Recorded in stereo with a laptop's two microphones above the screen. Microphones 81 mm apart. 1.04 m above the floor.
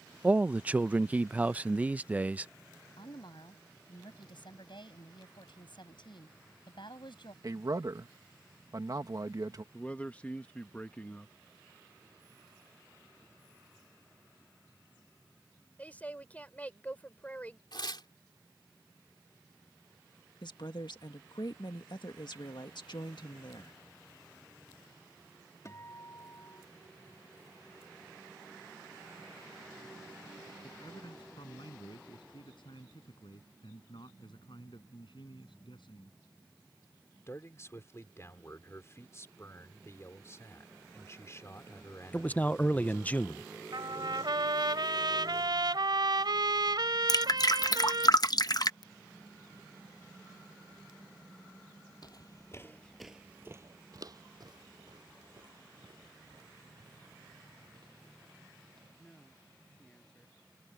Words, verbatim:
All the children keep house in these days. On the morrow, a murky December day in the year fourteen seventeen, the battle was joined. A rudder, a novel idea to... The weather seems to be breaking up. They say we can't make Gopher Prairie. His brothers and a great many other Israelites joined him there. The evidence from language is treated scientifically and not as a kind of ingenious guessing. Darting swiftly downward, her feet spurned the yellow sand, and she shot at her enemy. It was now early in June.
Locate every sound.
0.2 s a man speaking: 20° right (ahead or behind)
3.0 s a woman speaking: 75° left (ahead or behind)
7.4 s a man speaking: 50° right (ahead or behind)
9.7 s a man speaking: 15° left (ahead or behind)
15.8 s a woman speaking: 20° left (ahead or behind)
17.7 s tearing paper: 65° left (ahead or behind)
20.4 s a woman speaking: 65° left (ahead or behind)
25.6 s a guitar: 40° left (ahead or behind)
30.6 s a man speaking: 80° left
37.3 s a man speaking: 35° left (ahead or behind)
42.1 s a man speaking: 20° left (ahead or behind)
43.7 s a trumpet: 65° right (ahead or behind)
47.1 s dripping: 55° left (ahead or behind)
52.0 s footsteps: 55° left (ahead or behind); by 58.9 s 75° right (ahead or behind)
59.0 s a man speaking: 10° left (ahead or behind)